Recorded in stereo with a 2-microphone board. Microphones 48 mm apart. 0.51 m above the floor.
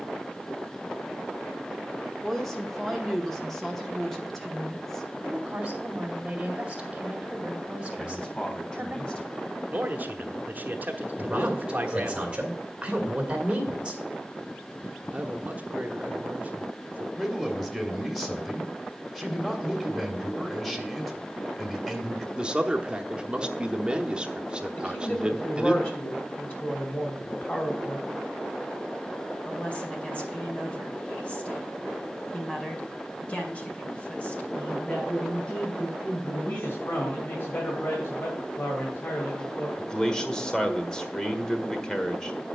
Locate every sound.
2.2 s a woman speaking: 5° left (ahead or behind), 0.9 m
5.2 s a woman speaking: 25° right (ahead or behind), 2.0 m
8.0 s a man speaking: 25° left (ahead or behind), 3 m
9.7 s a man speaking: 40° right (ahead or behind), 1.0 m
11.2 s a man speaking: 25° right (ahead or behind), 2.5 m
15.1 s a man speaking: 35° right (ahead or behind), 1.0 m
17.2 s a man speaking: 5° left (ahead or behind), 1.7 m
22.4 s a man speaking: 20° right (ahead or behind), 0.8 m
24.8 s a woman speaking: 40° left (ahead or behind), 3 m
29.4 s a woman speaking: 30° left (ahead or behind), 2.5 m
34.5 s a woman speaking: 30° left (ahead or behind), 5.5 m
36.2 s a man speaking: 55° left (ahead or behind), 2 m
39.8 s a man speaking: 15° left (ahead or behind), 1.4 m